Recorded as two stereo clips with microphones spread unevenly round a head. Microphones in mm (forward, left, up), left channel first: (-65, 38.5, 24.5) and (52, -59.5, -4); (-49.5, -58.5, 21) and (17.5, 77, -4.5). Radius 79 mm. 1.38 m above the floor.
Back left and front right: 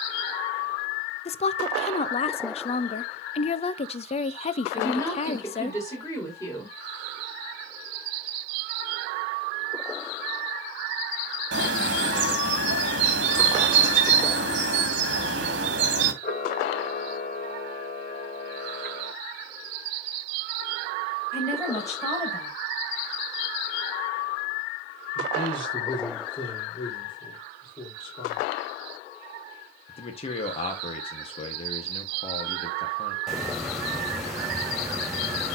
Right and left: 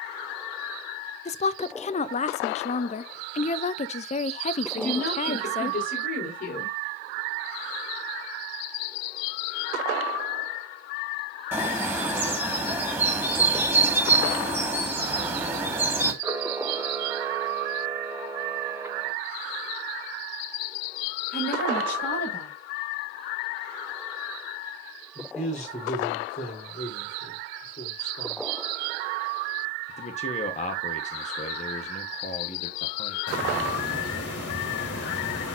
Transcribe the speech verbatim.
This block-up cannot last much longer, and your luggage is very heavy for you to carry, sir. I disagree with you. I never much thought about it. It is the wooden thing waiting for before it's gone. If the material operates in this way, there is no call either to hunt or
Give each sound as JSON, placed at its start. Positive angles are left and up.
{"t": 1.2, "sound": "a woman speaking", "azimuth_deg": -165, "distance_m": 0.6}
{"t": 4.7, "sound": "a woman speaking", "azimuth_deg": -150, "distance_m": 4.5}
{"t": 11.5, "sound": "a bird", "azimuth_deg": -15, "distance_m": 1.9}
{"t": 16.2, "sound": "a camera shutter", "azimuth_deg": 145, "distance_m": 1.9}
{"t": 21.3, "sound": "a woman speaking", "azimuth_deg": -145, "distance_m": 7.0}
{"t": 25.1, "sound": "a man speaking", "azimuth_deg": -160, "distance_m": 4.0}
{"t": 29.9, "sound": "a man speaking", "azimuth_deg": -165, "distance_m": 1.3}
{"t": 33.3, "sound": "a hiss", "azimuth_deg": -130, "distance_m": 3.0}